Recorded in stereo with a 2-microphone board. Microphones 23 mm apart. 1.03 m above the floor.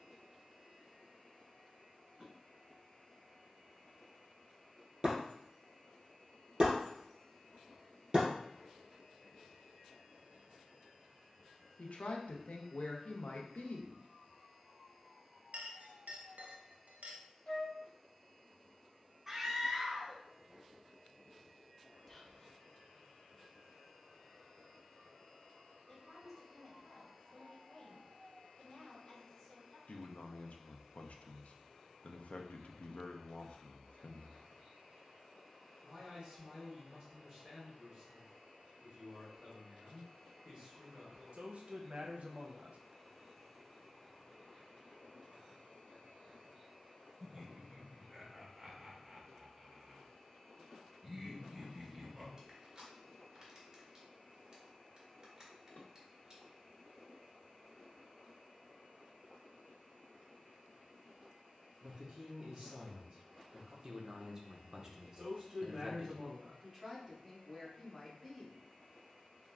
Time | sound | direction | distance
2.2 | dishes clattering | 25° right (ahead or behind) | 2 m
5.0 | breaking glass | 35° right (ahead or behind) | 2 m
11.8 | a woman speaking | 65° left (ahead or behind) | 0.8 m
15.5 | a clink | 75° right (ahead or behind) | 0.6 m
17.5 | a flute | 50° left (ahead or behind) | 0.7 m
19.3 | a scream | 10° right (ahead or behind) | 0.6 m
22.1 | whispering | 15° left (ahead or behind) | 0.8 m
25.9 | a woman speaking | 15° left (ahead or behind) | 1.5 m
29.9 | a man speaking | 70° left (ahead or behind) | 0.5 m
35.8 | a man speaking | 35° right (ahead or behind) | 2 m
41.3 | a man speaking | 60° right (ahead or behind) | 0.7 m
47.2 | laughter | 20° right (ahead or behind) | 0.7 m
52.4 | crushing | 25° right (ahead or behind) | 1.1 m
55.8 | dishes clattering | 85° left | 1.1 m
61.8 | a woman speaking | 30° right (ahead or behind) | 1.6 m
63.8 | a man speaking | 20° right (ahead or behind) | 0.7 m
65.2 | a man speaking | 20° right (ahead or behind) | 1.8 m
66.6 | a woman speaking | centre (ahead or behind) | 1.5 m